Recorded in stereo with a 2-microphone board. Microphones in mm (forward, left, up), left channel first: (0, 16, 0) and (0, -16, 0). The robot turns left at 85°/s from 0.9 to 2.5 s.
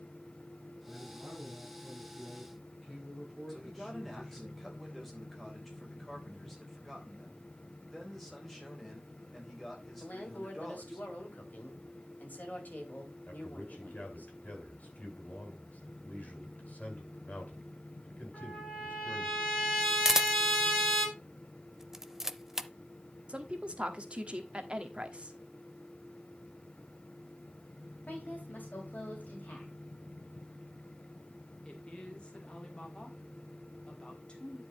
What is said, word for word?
So he got an axe and cut windows in the cottage, for the carpenters had forgotten them. Then the sun shone in, and he got his three hundred dollars. The landlord let us do our own cooking and set our table near one of the windows. After which he gathered together his few belongings and leisurely descended the mountain to continue his journey. Some people's talk is too cheap at any price. Frankness must go clothed in hat. It is, said Alibaba, about two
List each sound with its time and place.
0.9 s a man speaking: 50° right, 6.5 m; by 4.5 s 175° left, 6.5 m
3.5 s a man speaking: 10° left (ahead or behind), 3.5 m
10.0 s a woman speaking: 65° left (ahead or behind), 3 m
13.3 s a man speaking: 55° left (ahead or behind), 4 m
18.3 s a trumpet: 10° left (ahead or behind), 6 m
20.1 s a camera shutter: 15° right (ahead or behind), 0.5 m
23.3 s a woman speaking: 35° right (ahead or behind), 1.2 m
28.1 s a woman speaking: 60° left (ahead or behind), 3 m
31.6 s a woman speaking: 35° left (ahead or behind), 1.6 m